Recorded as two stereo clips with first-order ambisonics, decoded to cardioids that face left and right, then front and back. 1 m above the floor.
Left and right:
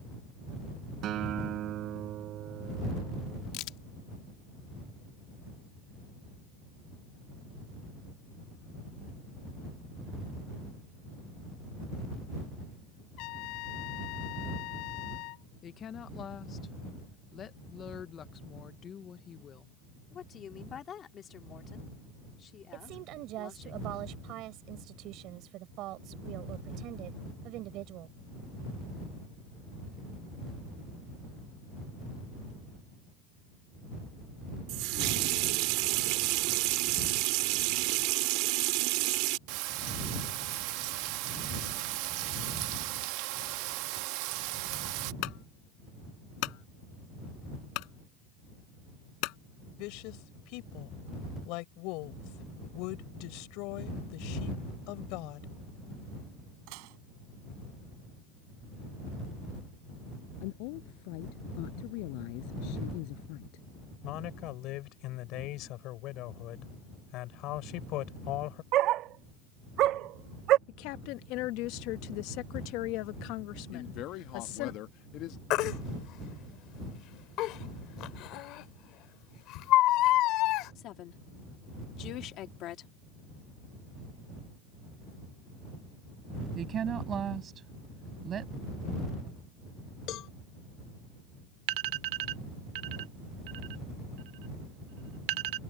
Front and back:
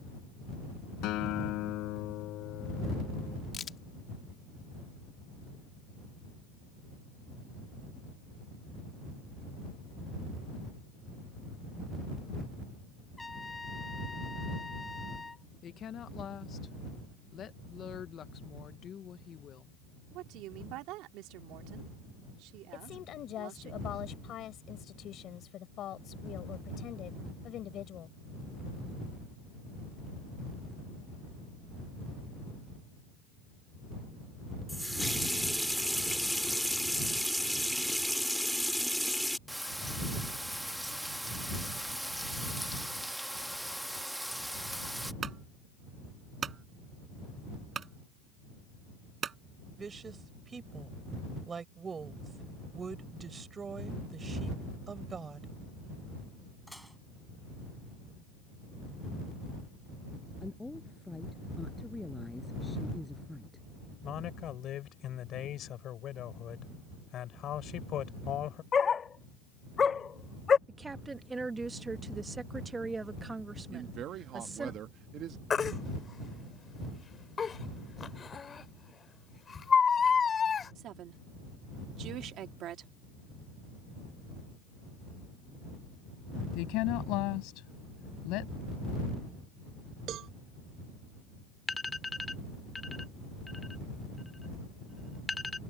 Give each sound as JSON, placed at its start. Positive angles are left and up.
{"t": 1.0, "sound": "a guitar", "azimuth_deg": -40}
{"t": 3.5, "sound": "a crack", "azimuth_deg": 65}
{"t": 13.2, "sound": "a trumpet", "azimuth_deg": 80}
{"t": 15.6, "sound": "a woman speaking", "azimuth_deg": 45}
{"t": 20.1, "sound": "a woman speaking", "azimuth_deg": 150}
{"t": 22.7, "sound": "a woman speaking", "azimuth_deg": -55}
{"t": 34.7, "sound": "a running tap", "azimuth_deg": -90}
{"t": 39.5, "sound": "frying", "azimuth_deg": -95}
{"t": 45.2, "sound": "a clunk", "azimuth_deg": 115}
{"t": 49.8, "sound": "a woman speaking", "azimuth_deg": 110}
{"t": 56.7, "sound": "dishes clattering", "azimuth_deg": -90}
{"t": 60.4, "sound": "a woman speaking", "azimuth_deg": 85}
{"t": 64.0, "sound": "a man speaking", "azimuth_deg": 55}
{"t": 68.7, "sound": "a dog barking", "azimuth_deg": -65}
{"t": 70.7, "sound": "a woman speaking", "azimuth_deg": 105}
{"t": 73.7, "sound": "a man speaking", "azimuth_deg": 130}
{"t": 75.5, "sound": "a baby crying", "azimuth_deg": 65}
{"t": 80.8, "sound": "a woman speaking", "azimuth_deg": 135}
{"t": 86.5, "sound": "a woman speaking", "azimuth_deg": -30}
{"t": 90.1, "sound": "a cowbell", "azimuth_deg": 130}
{"t": 91.7, "sound": "an alarm", "azimuth_deg": -85}